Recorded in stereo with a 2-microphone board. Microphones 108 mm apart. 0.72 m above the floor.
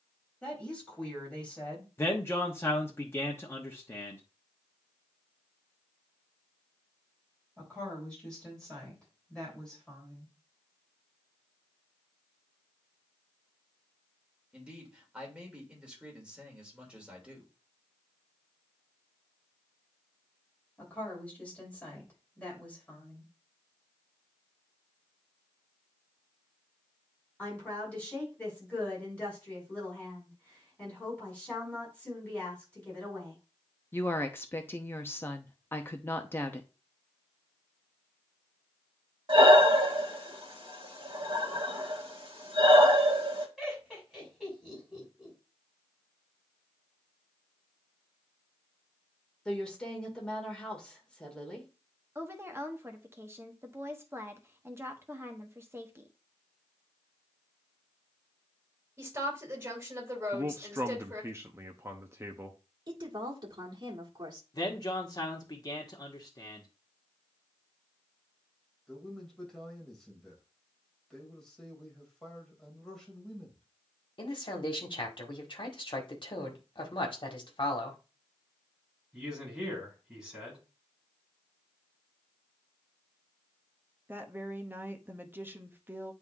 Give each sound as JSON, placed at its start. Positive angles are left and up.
{"t": 0.4, "sound": "a woman speaking", "side_deg": 10, "distance_m": 3.5}
{"t": 2.0, "sound": "a man speaking", "side_deg": 25, "distance_m": 1.0}
{"t": 7.6, "sound": "a woman speaking", "side_deg": 10, "distance_m": 3.5}
{"t": 14.5, "sound": "a man speaking", "side_deg": -10, "distance_m": 2.5}
{"t": 20.8, "sound": "a woman speaking", "side_deg": 15, "distance_m": 3.5}
{"t": 27.4, "sound": "a woman speaking", "side_deg": 15, "distance_m": 5.5}
{"t": 33.9, "sound": "a woman speaking", "side_deg": 20, "distance_m": 0.7}
{"t": 39.3, "sound": "breathing", "side_deg": -50, "distance_m": 1.5}
{"t": 43.6, "sound": "laughter", "side_deg": 0, "distance_m": 6.0}
{"t": 49.5, "sound": "a woman speaking", "side_deg": 10, "distance_m": 2.5}
{"t": 52.1, "sound": "a woman speaking", "side_deg": -25, "distance_m": 1.1}
{"t": 59.0, "sound": "a woman speaking", "side_deg": -25, "distance_m": 3.0}
{"t": 60.3, "sound": "a man speaking", "side_deg": -25, "distance_m": 0.7}
{"t": 62.9, "sound": "a woman speaking", "side_deg": -45, "distance_m": 1.9}
{"t": 64.5, "sound": "a man speaking", "side_deg": 40, "distance_m": 1.4}
{"t": 68.9, "sound": "a man speaking", "side_deg": 5, "distance_m": 3.0}
{"t": 74.2, "sound": "a man speaking", "side_deg": 50, "distance_m": 1.8}
{"t": 79.1, "sound": "a man speaking", "side_deg": -5, "distance_m": 5.5}
{"t": 84.1, "sound": "a woman speaking", "side_deg": -20, "distance_m": 0.8}